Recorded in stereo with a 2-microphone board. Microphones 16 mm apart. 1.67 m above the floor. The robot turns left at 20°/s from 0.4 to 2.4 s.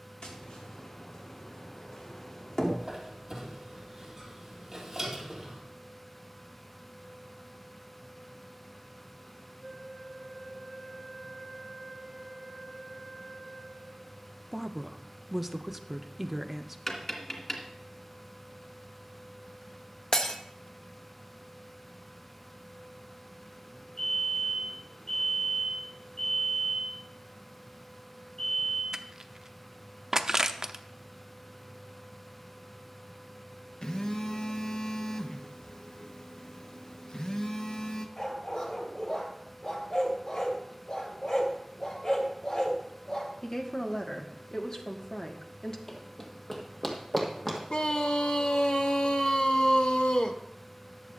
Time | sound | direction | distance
0.2 | tapping | 65° left (ahead or behind) | 2.5 m
2.8 | a squeak | 10° right (ahead or behind) | 3.5 m
9.6 | a flute | centre (ahead or behind) | 3 m
14.5 | a woman speaking | 5° right (ahead or behind) | 0.7 m
16.9 | tapping | 20° left (ahead or behind) | 2.0 m
20.1 | breaking glass | 40° left (ahead or behind) | 1.0 m
24.0 | a fire alarm | 60° left (ahead or behind) | 6 m
28.9 | crushing | 35° right (ahead or behind) | 0.5 m
33.8 | a phone buzzing | 45° left (ahead or behind) | 0.9 m
38.2 | a dog barking | 60° left (ahead or behind) | 2.5 m
43.4 | a woman speaking | 40° left (ahead or behind) | 1.3 m
45.9 | running footsteps | 20° left (ahead or behind) | 2.0 m
47.7 | a scream | 55° left (ahead or behind) | 1.0 m